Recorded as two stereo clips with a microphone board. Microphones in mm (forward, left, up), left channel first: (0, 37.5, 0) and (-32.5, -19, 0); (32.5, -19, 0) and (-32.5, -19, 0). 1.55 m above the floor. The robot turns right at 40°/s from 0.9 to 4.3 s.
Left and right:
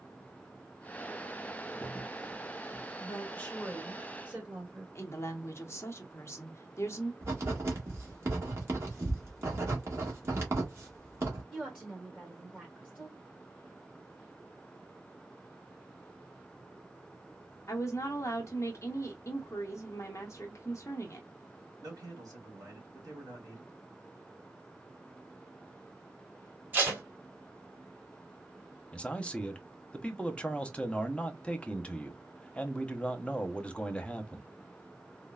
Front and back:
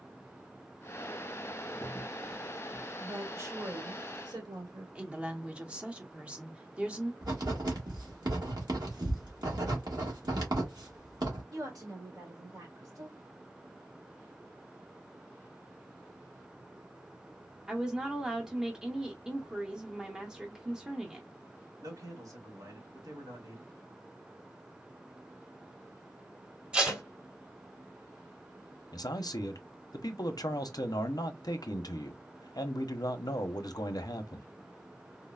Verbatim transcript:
About Shui, said Walker, in the language of such a person, there's n- You ought to know me better than that, Crystal. I was not allowed to make any inquiries of my master concerning it. No candles ever lighted, but they were not needed. As I see it, the people of Charleston are not taking to you, and we do not know what is going to happen.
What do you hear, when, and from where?
1.7 s a crack: 75° left, 3 m; by 2.9 s 125° left, 3 m
3.0 s a woman speaking: 115° left, 1.5 m; by 4.8 s 170° left, 1.5 m
5.0 s a woman speaking: 110° left, 0.8 m
7.2 s writing: 170° right, 1.4 m
11.5 s a woman speaking: 165° left, 1.3 m
17.7 s a woman speaking: 100° left, 0.8 m
21.8 s a man speaking: 155° right, 2 m
26.7 s tape being pulled: 125° right, 1.4 m
28.9 s a man speaking: 15° right, 0.6 m